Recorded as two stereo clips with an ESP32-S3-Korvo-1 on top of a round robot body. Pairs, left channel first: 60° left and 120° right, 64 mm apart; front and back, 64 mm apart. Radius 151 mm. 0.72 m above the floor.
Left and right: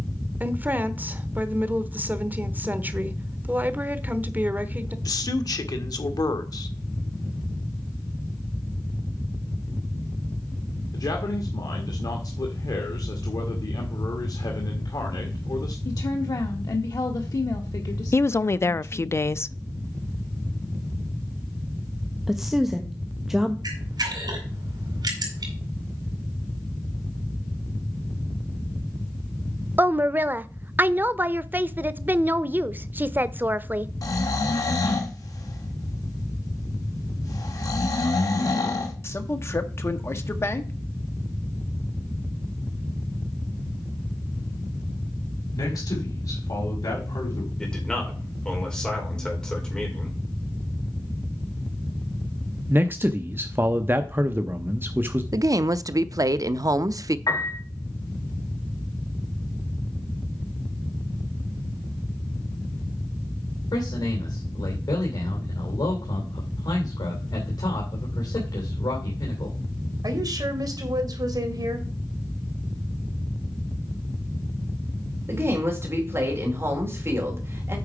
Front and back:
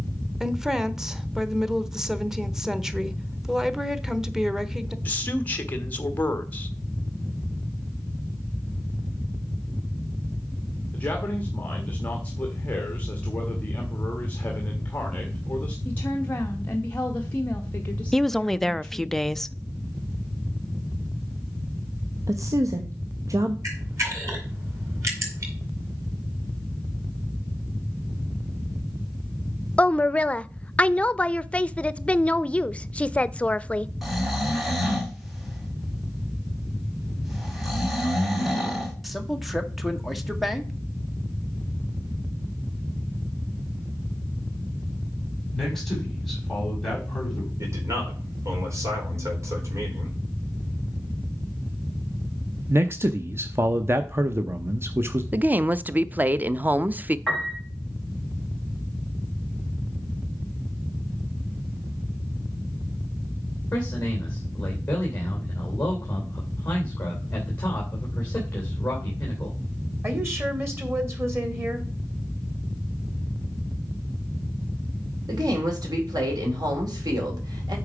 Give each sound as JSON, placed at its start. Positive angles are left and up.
{"t": 0.4, "sound": "a woman speaking", "azimuth_deg": -105, "distance_m": 1.1}
{"t": 5.0, "sound": "a man speaking", "azimuth_deg": 65, "distance_m": 1.4}
{"t": 10.9, "sound": "a man speaking", "azimuth_deg": 65, "distance_m": 1.7}
{"t": 15.8, "sound": "a woman speaking", "azimuth_deg": 65, "distance_m": 1.1}
{"t": 18.1, "sound": "a woman speaking", "azimuth_deg": 85, "distance_m": 0.5}
{"t": 22.3, "sound": "a woman speaking", "azimuth_deg": 155, "distance_m": 0.9}
{"t": 23.6, "sound": "a camera shutter", "azimuth_deg": -135, "distance_m": 2.0}
{"t": 29.8, "sound": "a woman speaking", "azimuth_deg": -65, "distance_m": 0.6}
{"t": 34.0, "sound": "snoring", "azimuth_deg": 95, "distance_m": 1.4}
{"t": 39.0, "sound": "a man speaking", "azimuth_deg": 95, "distance_m": 1.4}
{"t": 45.5, "sound": "a man speaking", "azimuth_deg": 85, "distance_m": 5.0}
{"t": 47.6, "sound": "a man speaking", "azimuth_deg": 135, "distance_m": 4.0}
{"t": 52.7, "sound": "a man speaking", "azimuth_deg": -155, "distance_m": 0.8}
{"t": 55.3, "sound": "a woman speaking", "azimuth_deg": -120, "distance_m": 0.6}
{"t": 57.3, "sound": "a piano", "azimuth_deg": 95, "distance_m": 5.0}
{"t": 63.7, "sound": "a man speaking", "azimuth_deg": 70, "distance_m": 3.0}
{"t": 70.0, "sound": "a woman speaking", "azimuth_deg": -130, "distance_m": 2.5}
{"t": 75.3, "sound": "a woman speaking", "azimuth_deg": -170, "distance_m": 3.0}